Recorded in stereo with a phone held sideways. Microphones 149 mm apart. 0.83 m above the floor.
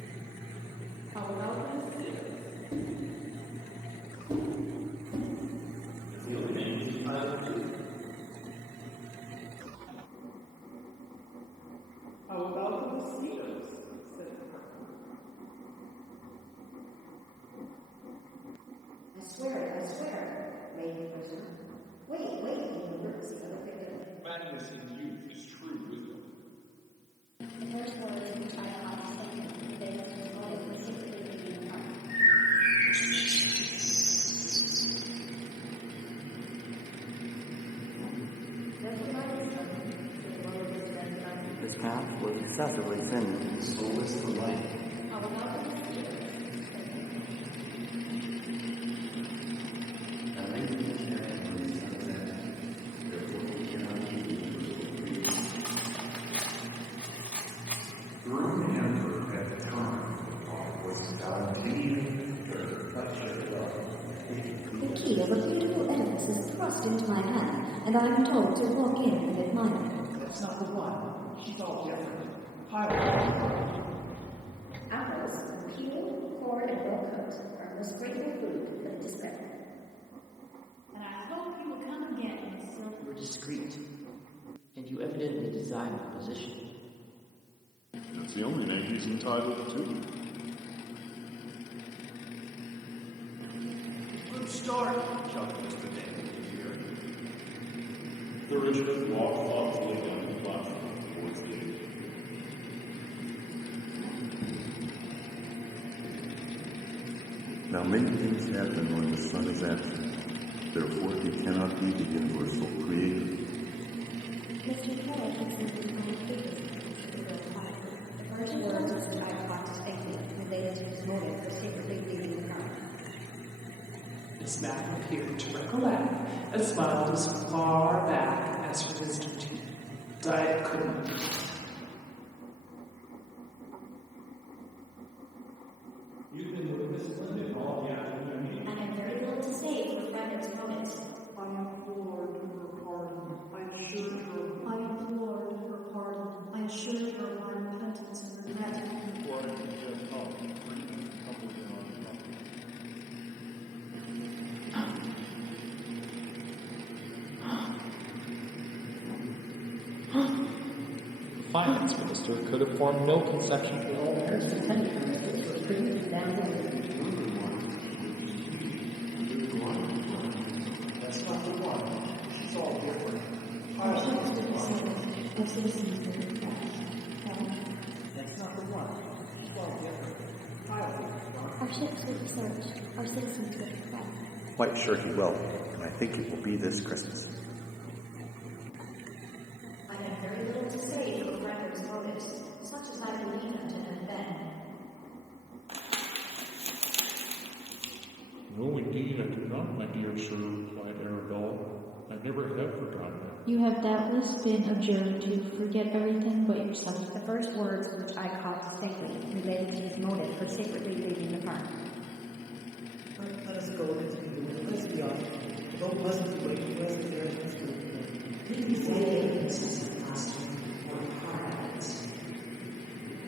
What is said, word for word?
How about the mosquitoes? Said the person. I swear, I swear, made the person. Wait, wait, the words of the figure. Madness in youth is true wisdom. The first words which I caught something they were always secretly in the heart. This path was excessively thin. So was the light. The Roman emperor at the time was Valentinian the key of a beautiful edifice is thrust into my hand, and I am told to walk in and admire. That's not the one. She's all different. Highlights. Apples, peel, core, and well cooked are most grateful food that is discovered. And I hope you will come again, Mister. You were discreet, and you evidently desired the position. That's the only name he's entitled to. Good start, chuckles the name here. The Richard walked thoughtfully down the platform towards the gate. Now many things happen when the sun is absent. Therefore he cannot be the universal creator. Mister Keller takes into the first words that I caught distinctly, and they as his motive for secretly leaving the car. Miss Madden appeared to recollect and smiled as far back as her wisdom teeth. Diet couldn't. You've been with Missus Linden all the afternoon. And I'm very willing to stay for Frederick's moment. I implored her pardon. I assured her. I implored her pardon. I assured her my repentance and regret. Why did you just talk? Finance minister could have formed no conception of all marriage potential. That's not the one. She's all different. That's not the one. She's all different. Our ships will be searched. Our citizens will be pressed. Quite sure he will, and I think it will be this Christmas. No, indeed, I do not, my dear sir, replied Arundel. I never have forgotten it. You have doubtless been observed to forget everything but yourself. The first words which I caught distinctly related to his motive for secretly leaving the farm. Let us go into the place beyond. Don't pleasantly wait for us there in the street. Did you say this is the last one or paradise?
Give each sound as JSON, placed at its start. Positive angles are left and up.
{"t": 1.1, "sound": "a woman speaking", "side_deg": -30, "distance_m": 1.2}
{"t": 2.7, "sound": "a whoosh", "side_deg": -30, "distance_m": 1.6}
{"t": 6.1, "sound": "a man speaking", "side_deg": -25, "distance_m": 2.5}
{"t": 12.3, "sound": "a woman speaking", "side_deg": 60, "distance_m": 0.9}
{"t": 19.1, "sound": "a woman speaking", "side_deg": -70, "distance_m": 1.4}
{"t": 24.2, "sound": "a man speaking", "side_deg": -55, "distance_m": 1.7}
{"t": 27.6, "sound": "a woman speaking", "side_deg": 40, "distance_m": 1.6}
{"t": 32.1, "sound": "a bird", "side_deg": 80, "distance_m": 3.5}
{"t": 38.8, "sound": "a woman speaking", "side_deg": 15, "distance_m": 1.9}
{"t": 41.6, "sound": "a man speaking", "side_deg": 15, "distance_m": 0.6}
{"t": 43.5, "sound": "a man speaking", "side_deg": -25, "distance_m": 1.4}
{"t": 45.1, "sound": "a woman speaking", "side_deg": -40, "distance_m": 1.2}
{"t": 50.3, "sound": "a man speaking", "side_deg": -5, "distance_m": 3.0}
{"t": 55.2, "sound": "cutlery clinking", "side_deg": 10, "distance_m": 0.9}
{"t": 58.2, "sound": "a man speaking", "side_deg": -20, "distance_m": 2.5}
{"t": 62.9, "sound": "a man speaking", "side_deg": 40, "distance_m": 1.8}
{"t": 64.8, "sound": "a woman speaking", "side_deg": -35, "distance_m": 1.1}
{"t": 70.2, "sound": "a man speaking", "side_deg": -35, "distance_m": 1.2}
{"t": 72.9, "sound": "a sliding door", "side_deg": -10, "distance_m": 0.8}
{"t": 74.9, "sound": "a woman speaking", "side_deg": 75, "distance_m": 1.7}
{"t": 80.9, "sound": "a woman speaking", "side_deg": -55, "distance_m": 1.4}
{"t": 83.0, "sound": "a man speaking", "side_deg": 5, "distance_m": 1.2}
{"t": 88.1, "sound": "a man speaking", "side_deg": 30, "distance_m": 0.5}
{"t": 94.2, "sound": "a man speaking", "side_deg": 0, "distance_m": 1.3}
{"t": 98.5, "sound": "a man speaking", "side_deg": 50, "distance_m": 1.3}
{"t": 104.4, "sound": "footsteps", "side_deg": 40, "distance_m": 1.0}
{"t": 107.7, "sound": "a man speaking", "side_deg": -20, "distance_m": 0.7}
{"t": 114.7, "sound": "a woman speaking", "side_deg": 35, "distance_m": 1.2}
{"t": 118.2, "sound": "a woman speaking", "side_deg": -60, "distance_m": 1.2}
{"t": 124.4, "sound": "a woman speaking", "side_deg": 5, "distance_m": 2.0}
{"t": 131.0, "sound": "tearing paper", "side_deg": -10, "distance_m": 1.6}
{"t": 136.3, "sound": "a man speaking", "side_deg": -75, "distance_m": 2.5}
{"t": 138.7, "sound": "a woman speaking", "side_deg": -50, "distance_m": 3.0}
{"t": 141.4, "sound": "a woman speaking", "side_deg": 15, "distance_m": 2.0}
{"t": 144.7, "sound": "a woman speaking", "side_deg": -50, "distance_m": 1.7}
{"t": 149.1, "sound": "a man speaking", "side_deg": 35, "distance_m": 0.7}
{"t": 154.7, "sound": "a gasp", "side_deg": -10, "distance_m": 0.7}
{"t": 161.4, "sound": "a man speaking", "side_deg": -35, "distance_m": 0.6}
{"t": 163.9, "sound": "a man speaking", "side_deg": -25, "distance_m": 1.0}
{"t": 166.7, "sound": "a man speaking", "side_deg": 30, "distance_m": 1.0}
{"t": 171.0, "sound": "a man speaking", "side_deg": 55, "distance_m": 1.6}
{"t": 173.8, "sound": "a woman speaking", "side_deg": -50, "distance_m": 1.4}
{"t": 178.2, "sound": "a man speaking", "side_deg": 55, "distance_m": 0.7}
{"t": 181.6, "sound": "a woman speaking", "side_deg": -35, "distance_m": 0.8}
{"t": 184.6, "sound": "a man speaking", "side_deg": 15, "distance_m": 0.5}
{"t": 189.9, "sound": "a woman speaking", "side_deg": 30, "distance_m": 2.5}
{"t": 195.7, "sound": "crumpling", "side_deg": -40, "distance_m": 0.6}
{"t": 198.5, "sound": "a man speaking", "side_deg": -45, "distance_m": 0.7}
{"t": 203.5, "sound": "a woman speaking", "side_deg": -40, "distance_m": 0.5}
{"t": 207.1, "sound": "a woman speaking", "side_deg": 15, "distance_m": 0.7}
{"t": 213.2, "sound": "a man speaking", "side_deg": -20, "distance_m": 1.3}
{"t": 218.4, "sound": "a woman speaking", "side_deg": -70, "distance_m": 2.5}